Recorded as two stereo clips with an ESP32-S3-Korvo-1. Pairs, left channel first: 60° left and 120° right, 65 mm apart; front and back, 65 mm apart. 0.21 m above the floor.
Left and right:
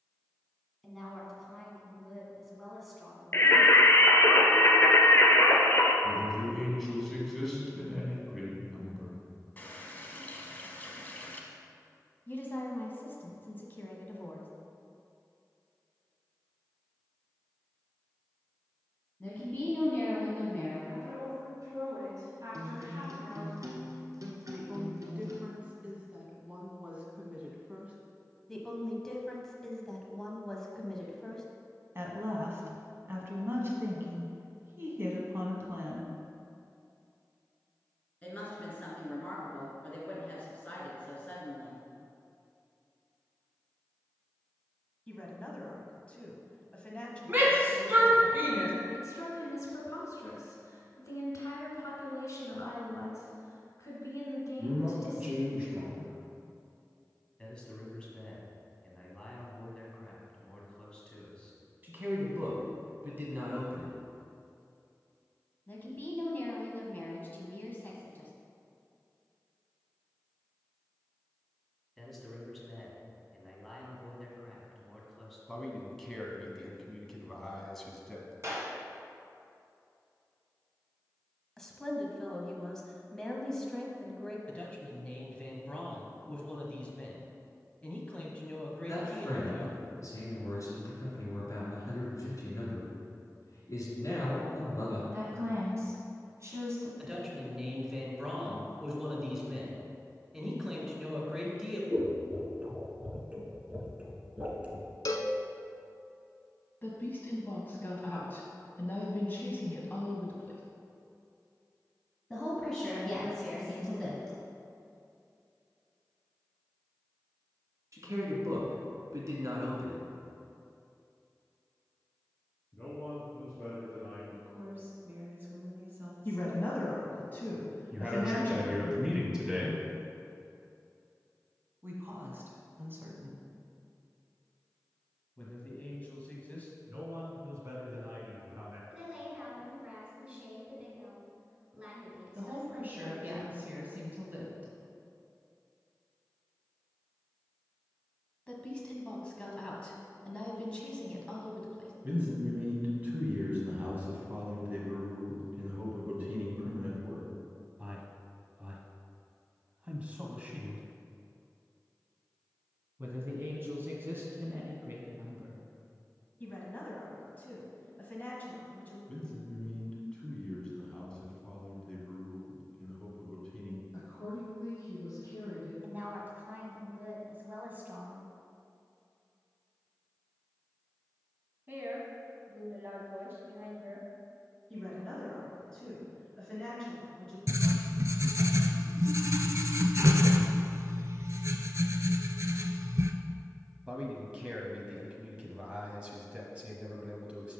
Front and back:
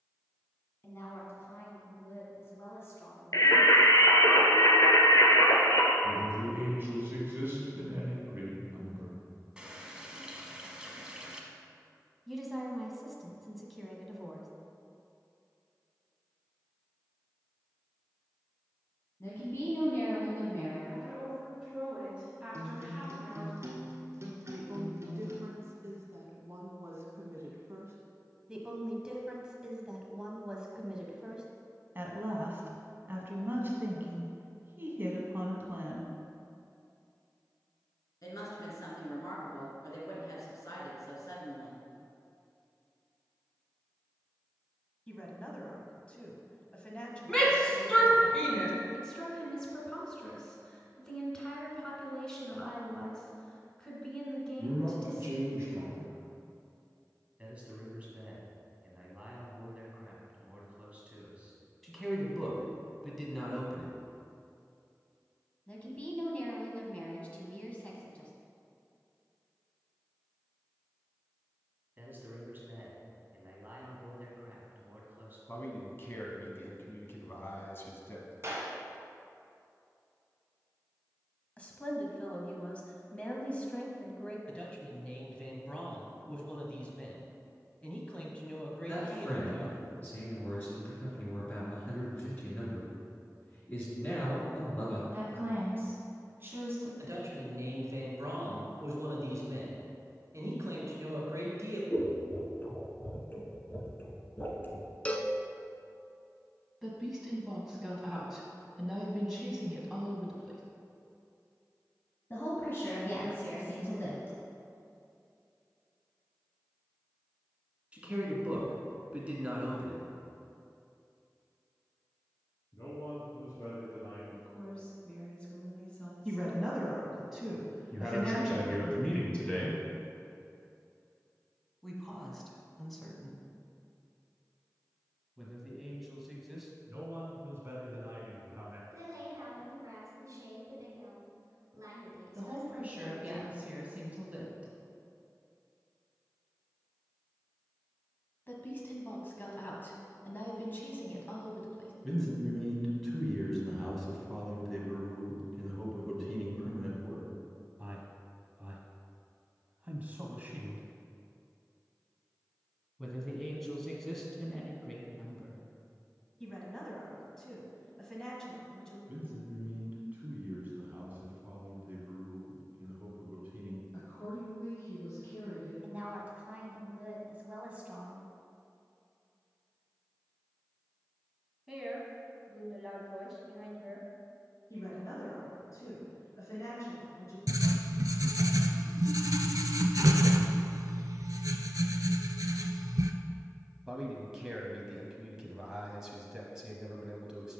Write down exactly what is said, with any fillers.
And now are kind and good as well as strong and mighty. Even the angels exist in any great number. You desire my assistance in securing a divorce. There can be no narrowing of marrow. I would overthrow it after half an hour's talk. The only difference is that one was committed first. The only difference is that one was committed first. At last, after much thinking, he hit upon a plan. It must have been something remarkable, or they wouldn't have subsided so suddenly. He read another article, too, a financial one mister stating that Penis! It struck him as preposterous that the entire population of Edelweiss could be in the game Do to not dis- change matter. As the rivers bend, and they lie on board their craft, moored close to us. She carried a book, but did not open it. There can be no narrowing of marriage to mere sex adjustment. As the rivers bend, and they lie on board their craft, moored close. I mean, in character, you can communicate rise his depth. A splendid fellow he was, manly strength and great. A Dutchman named Van Braun was one of these men, and he claimed to know a great that deal friend, about her. The same words as the company were about one hundred fifty in number, is now among us. That glance shows the... A Dutchman named Van Braun was one of these men, and he claimed to know a great deal. That beast in the box got out, and I have been chasing it all over the place. The whole pressure of the atmosphere seemed to lift. She carried a book, but did not open it. No one knows better than I do. Of course, Baron's Renaissance. He read another article, too. You had our agenda here at the meeting today. We paused, uncertain. Whether the angels exist, no one knows better than I do how that... They lay down in the grass in the shade of the big elm, languidly discuss... The whole pressure of the atmosphere seemed to lift. That beast in the box got out, and I have been chasing it all over the place. Vincent remained two years in the house of Father de Vervoux in the hope of obtaining permanent work. I... I... I'm so ashamed. Whether the angels exist in any great number. He read another article, too, a financial one, which... Vincent remained two years in the house of Father de Vervoux in the hope of obtaining... Accordingly, he was carried in... And now art kind and good as well as strong and... Here, boomed a loud voice behind her. He read another article, too, a financial one, which... I mean, in character, you can communicate rise whose depths he had never been able to explain.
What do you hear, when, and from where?
0.8 s a woman speaking: 25° right, 1.9 m
3.3 s singing: 15° left, 0.8 m
6.0 s a man speaking: 150° left, 2 m
9.6 s a running tap: 110° left, 0.9 m
12.3 s a woman speaking: 90° left, 1.2 m
19.2 s a woman speaking: 10° left, 1.5 m
20.9 s a woman speaking: 110° right, 2 m
22.5 s a guitar: 140° right, 1.6 m
24.5 s a woman speaking: straight behind, 1.5 m
28.5 s a woman speaking: 130° left, 1.1 m
31.9 s a woman speaking: 140° right, 1.4 m
38.2 s a woman speaking: straight ahead, 2.5 m
45.1 s a woman speaking: 30° left, 1.0 m
47.3 s a shout: 75° right, 1.8 m
48.9 s a woman speaking: 75° left, 2 m
54.6 s a man speaking: 170° right, 1.6 m
57.4 s a man speaking: 125° left, 1.7 m
61.8 s a man speaking: 85° right, 1.6 m
65.7 s a woman speaking: 45° left, 1.4 m
72.0 s a man speaking: 150° left, 1.8 m
75.5 s a man speaking: 20° right, 1.2 m
78.4 s a clap: 145° right, 1.9 m
81.6 s a woman speaking: 5° right, 1.1 m
84.5 s a man speaking: 30° left, 1.1 m
88.9 s a man speaking: 45° left, 2.5 m
95.1 s a woman speaking: 135° right, 2.5 m
97.0 s a man speaking: 160° left, 1.9 m
101.9 s scissors: 50° right, 1.2 m
105.0 s a cowbell: 65° left, 0.6 m
106.8 s a woman speaking: 90° left, 1.2 m
112.3 s a woman speaking: 15° right, 1.4 m
117.9 s a man speaking: 115° right, 1.7 m
122.7 s a man speaking: straight ahead, 2.5 m
124.3 s a woman speaking: 70° right, 2 m
126.2 s a woman speaking: 95° left, 1.2 m
127.9 s a man speaking: 55° right, 1.7 m
131.8 s a woman speaking: 85° right, 1.3 m
135.4 s a man speaking: 95° left, 1.3 m
136.9 s a man speaking: 140° right, 2.0 m
138.9 s a woman speaking: 165° left, 2 m
142.3 s a woman speaking: 135° right, 1.6 m
148.5 s a woman speaking: 5° left, 1.3 m
152.0 s a man speaking: 85° right, 1.8 m
157.8 s a man speaking: 155° right, 1.1 m
163.0 s a man speaking: 85° right, 1.5 m
166.4 s a woman speaking: 70° left, 1.6 m
169.1 s a man speaking: 135° left, 1.7 m
173.9 s a woman speaking: 40° left, 2 m
175.8 s a woman speaking: 135° right, 1.3 m
181.7 s a woman speaking: 95° right, 1.4 m
184.7 s a woman speaking: 15° right, 2 m
187.5 s writing: 160° right, 0.5 m
193.9 s a man speaking: 120° right, 1.0 m